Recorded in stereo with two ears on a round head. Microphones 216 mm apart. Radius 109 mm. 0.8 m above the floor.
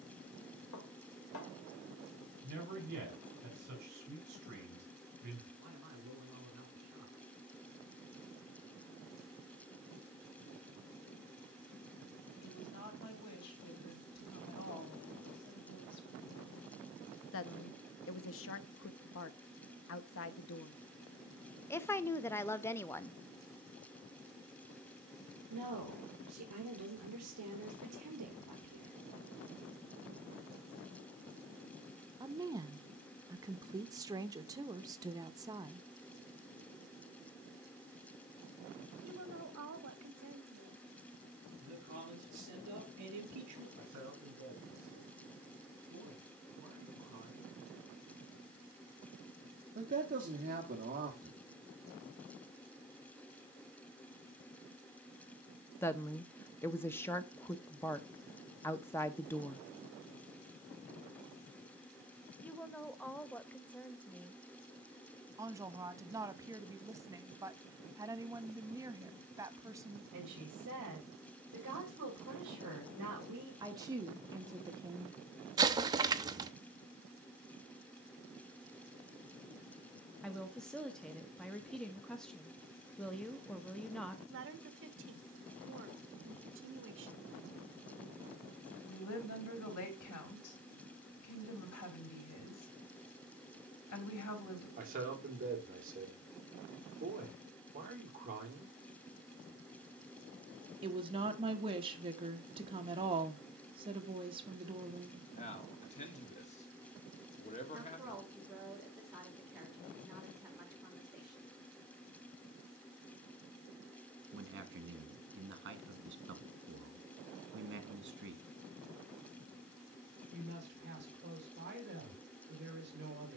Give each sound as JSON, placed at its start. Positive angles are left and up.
{"t": 0.7, "sound": "dishes clattering", "side_deg": 60, "distance_m": 2.5}
{"t": 2.4, "sound": "a man speaking", "side_deg": -45, "distance_m": 6.5}
{"t": 5.6, "sound": "a man speaking", "side_deg": -65, "distance_m": 5.0}
{"t": 12.4, "sound": "a woman speaking", "side_deg": 80, "distance_m": 5.0}
{"t": 17.3, "sound": "a woman speaking", "side_deg": 55, "distance_m": 0.7}
{"t": 21.7, "sound": "a woman speaking", "side_deg": 10, "distance_m": 0.5}
{"t": 25.5, "sound": "a woman speaking", "side_deg": -70, "distance_m": 3.5}
{"t": 32.2, "sound": "a woman speaking", "side_deg": -15, "distance_m": 0.6}
{"t": 39.0, "sound": "a woman speaking", "side_deg": -65, "distance_m": 1.6}
{"t": 41.6, "sound": "a man speaking", "side_deg": -70, "distance_m": 6.5}
{"t": 43.8, "sound": "a man speaking", "side_deg": -60, "distance_m": 6.0}
{"t": 49.8, "sound": "a man speaking", "side_deg": -35, "distance_m": 1.4}
{"t": 55.8, "sound": "a woman speaking", "side_deg": 10, "distance_m": 0.6}
{"t": 62.4, "sound": "a woman speaking", "side_deg": 5, "distance_m": 0.7}
{"t": 65.4, "sound": "a woman speaking", "side_deg": -15, "distance_m": 0.8}
{"t": 70.1, "sound": "a woman speaking", "side_deg": -55, "distance_m": 5.0}
{"t": 73.6, "sound": "a woman speaking", "side_deg": -15, "distance_m": 1.3}
{"t": 75.6, "sound": "an explosion", "side_deg": -15, "distance_m": 0.6}
{"t": 80.2, "sound": "a woman speaking", "side_deg": 5, "distance_m": 0.8}
{"t": 84.3, "sound": "a woman speaking", "side_deg": -50, "distance_m": 1.5}
{"t": 88.8, "sound": "a woman speaking", "side_deg": 70, "distance_m": 4.0}
{"t": 94.8, "sound": "a man speaking", "side_deg": -35, "distance_m": 3.0}
{"t": 100.8, "sound": "a woman speaking", "side_deg": -20, "distance_m": 1.2}
{"t": 105.3, "sound": "a man speaking", "side_deg": 30, "distance_m": 1.9}
{"t": 107.7, "sound": "a woman speaking", "side_deg": -15, "distance_m": 3.0}
{"t": 114.3, "sound": "a man speaking", "side_deg": -50, "distance_m": 1.6}
{"t": 120.3, "sound": "a woman speaking", "side_deg": -40, "distance_m": 5.5}